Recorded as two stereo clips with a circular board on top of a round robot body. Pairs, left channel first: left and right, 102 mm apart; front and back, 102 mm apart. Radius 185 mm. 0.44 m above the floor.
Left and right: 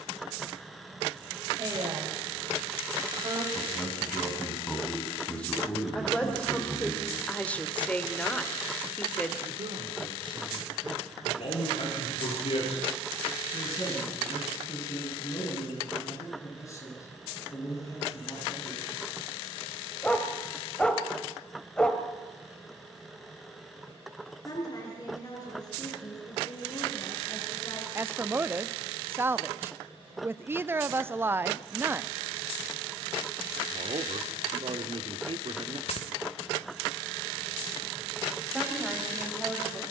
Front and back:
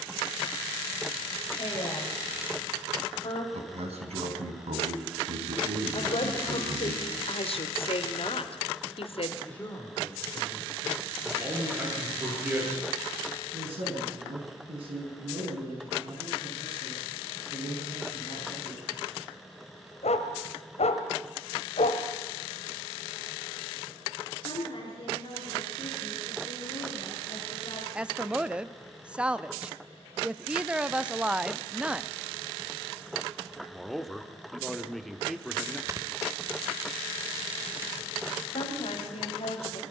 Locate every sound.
1.6 s a woman speaking: 40° right, 3.5 m
3.5 s a man speaking: 170° left, 4.5 m
6.0 s a woman speaking: 10° left, 2.5 m
7.3 s a woman speaking: 15° left, 2.0 m
9.4 s a man speaking: 70° right, 2.5 m
11.2 s a man speaking: 110° left, 9 m
13.5 s a man speaking: 150° left, 7 m
20.0 s a dog barking: 10° left, 1.5 m
24.4 s a woman speaking: 35° left, 7.5 m
27.9 s a woman speaking: 115° right, 0.8 m
33.7 s a man speaking: 90° right, 1.8 m
35.9 s snoring: 120° left, 0.7 m
38.5 s a woman speaking: 5° right, 4 m